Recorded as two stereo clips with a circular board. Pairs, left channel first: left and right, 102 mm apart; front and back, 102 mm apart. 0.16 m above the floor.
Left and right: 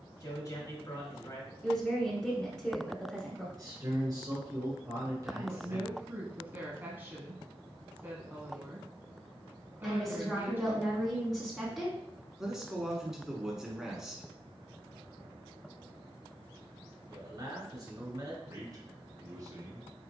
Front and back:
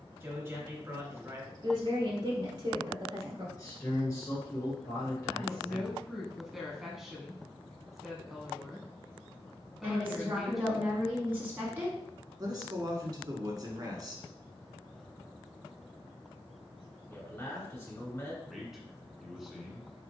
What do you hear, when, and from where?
0.2 s a man speaking: 120° left, 2 m
1.6 s a woman speaking: 175° left, 1.4 m
3.5 s a man speaking: 50° right, 2 m
5.3 s a woman speaking: 95° right, 1.0 m
9.8 s a woman speaking: 170° right, 1.7 m
12.4 s a man speaking: 175° right, 1.4 m
17.1 s a man speaking: 55° right, 2.5 m
18.4 s a man speaking: 95° right, 1.5 m